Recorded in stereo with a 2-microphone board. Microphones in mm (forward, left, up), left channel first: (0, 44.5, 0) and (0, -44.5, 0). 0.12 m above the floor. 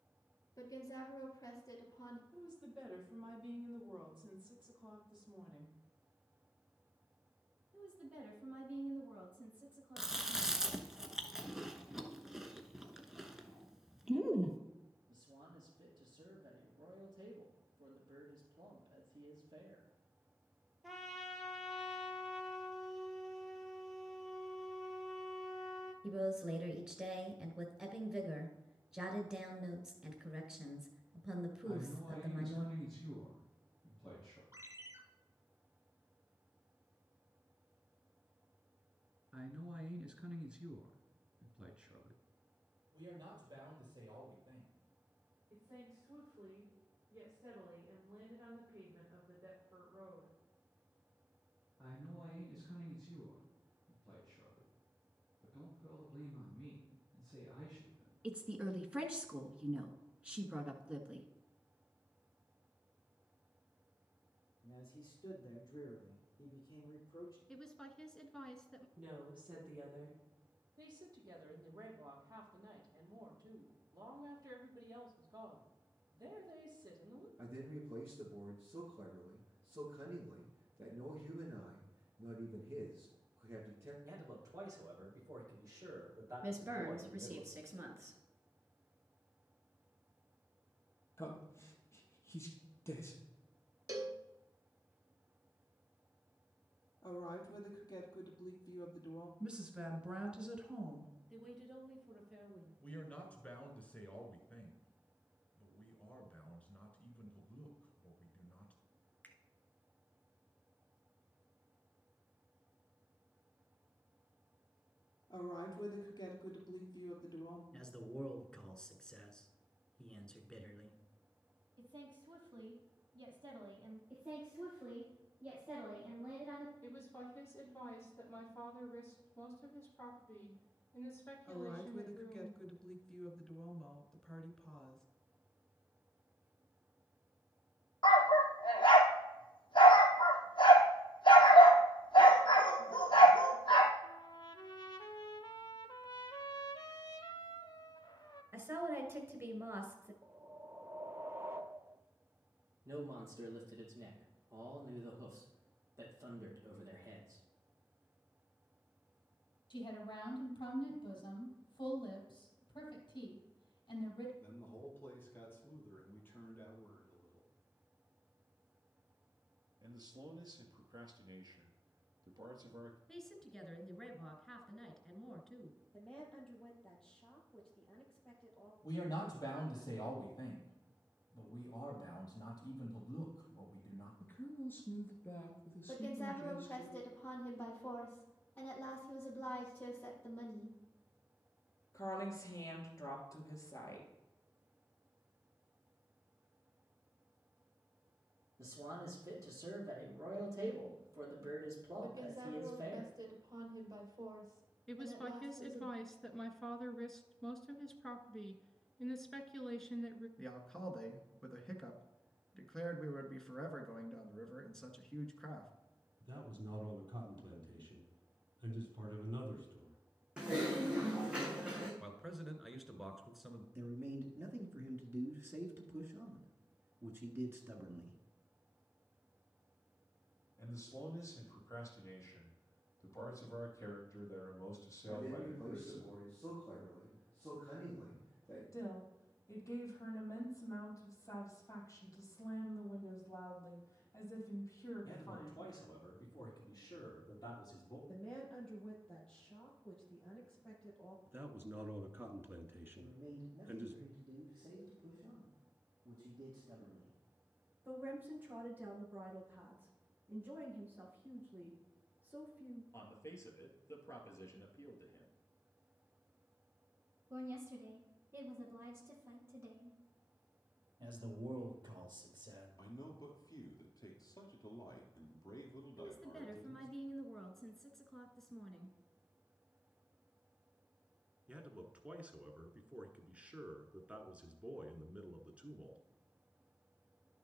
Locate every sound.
0.6 s a woman speaking: 40° left (ahead or behind), 2.5 m
2.3 s a woman speaking: 10° right (ahead or behind), 4 m
7.7 s a woman speaking: 20° right (ahead or behind), 4.5 m
10.0 s chewing: 5° right (ahead or behind), 1.0 m
15.1 s a man speaking: 55° right (ahead or behind), 2.5 m
20.8 s a trumpet: 5° right (ahead or behind), 1.3 m
26.0 s a woman speaking: 10° right (ahead or behind), 1.5 m
31.6 s a man speaking: centre (ahead or behind), 4 m
34.5 s a ringtone: 40° right (ahead or behind), 1.2 m
39.3 s a man speaking: 10° right (ahead or behind), 1.6 m
42.9 s a man speaking: 55° right (ahead or behind), 3.5 m
45.5 s a woman speaking: 40° right (ahead or behind), 5 m
51.8 s a man speaking: centre (ahead or behind), 5 m
58.2 s a woman speaking: 15° right (ahead or behind), 1.1 m
64.6 s a man speaking: 55° left (ahead or behind), 1.8 m
67.5 s a woman speaking: 5° left (ahead or behind), 1.2 m
69.0 s a woman speaking: 15° right (ahead or behind), 3.5 m
70.8 s a woman speaking: 45° right (ahead or behind), 3.5 m
77.4 s a man speaking: 30° right (ahead or behind), 2.5 m
84.0 s a man speaking: 40° right (ahead or behind), 5 m
86.4 s a woman speaking: 35° right (ahead or behind), 1.9 m
91.2 s a man speaking: 30° left (ahead or behind), 2.5 m
93.9 s a cowbell: 45° right (ahead or behind), 1.0 m
97.0 s a woman speaking: 50° left (ahead or behind), 3 m
99.4 s a woman speaking: 10° right (ahead or behind), 1.7 m
101.3 s a woman speaking: 5° right (ahead or behind), 3 m
102.8 s a man speaking: 15° left (ahead or behind), 1.5 m
109.2 s a finger snap: 20° left (ahead or behind), 1.1 m
115.3 s a woman speaking: 55° left (ahead or behind), 2 m
117.7 s a man speaking: 10° left (ahead or behind), 1.1 m
121.8 s a woman speaking: 65° right (ahead or behind), 3 m
124.1 s a woman speaking: 20° right (ahead or behind), 3 m
126.8 s a woman speaking: 20° left (ahead or behind), 4.5 m
131.4 s a woman speaking: 5° left (ahead or behind), 1.3 m
138.0 s a dog barking: 70° left (ahead or behind), 1.9 m
144.0 s a trumpet: 55° left (ahead or behind), 1.0 m
148.5 s a woman speaking: 30° right (ahead or behind), 1.7 m
150.2 s a whoosh: 30° right (ahead or behind), 0.5 m
152.8 s a man speaking: 35° right (ahead or behind), 3.5 m
159.7 s a woman speaking: 65° left (ahead or behind), 3 m
164.4 s a man speaking: 20° left (ahead or behind), 3 m
169.8 s a man speaking: 50° right (ahead or behind), 1.8 m
173.1 s a woman speaking: 5° left (ahead or behind), 1.3 m
175.9 s a woman speaking: 5° left (ahead or behind), 3 m
178.8 s a man speaking: 45° left (ahead or behind), 3.5 m
184.2 s a woman speaking: 25° left (ahead or behind), 1.5 m
185.9 s a woman speaking: 15° left (ahead or behind), 4 m
191.9 s a woman speaking: 40° left (ahead or behind), 2.5 m
198.6 s a man speaking: 40° right (ahead or behind), 4.5 m
202.0 s a woman speaking: 55° right (ahead or behind), 2 m
204.9 s a woman speaking: 5° left (ahead or behind), 1.2 m
210.4 s a man speaking: 5° left (ahead or behind), 1.4 m
216.2 s a man speaking: 65° right (ahead or behind), 3 m
220.4 s typing on a keyboard: 15° right (ahead or behind), 2.5 m
222.0 s a man speaking: centre (ahead or behind), 1.2 m
223.8 s a man speaking: 30° right (ahead or behind), 1.7 m
230.6 s a man speaking: 35° left (ahead or behind), 4 m
235.1 s a man speaking: 15° left (ahead or behind), 4.5 m
238.7 s a woman speaking: 35° left (ahead or behind), 4 m
245.0 s a man speaking: 40° left (ahead or behind), 3.5 m
248.1 s a woman speaking: 10° left (ahead or behind), 4.5 m
251.3 s a man speaking: 25° right (ahead or behind), 1.1 m
253.0 s a man speaking: 40° right (ahead or behind), 4 m
257.9 s a woman speaking: 20° right (ahead or behind), 5 m
262.9 s a man speaking: 35° left (ahead or behind), 2 m
267.3 s a woman speaking: 30° right (ahead or behind), 3 m
271.0 s a man speaking: 65° right (ahead or behind), 2.5 m
272.8 s a man speaking: 45° left (ahead or behind), 2.0 m
276.0 s a woman speaking: 5° left (ahead or behind), 1.1 m
281.5 s a man speaking: 15° right (ahead or behind), 1.1 m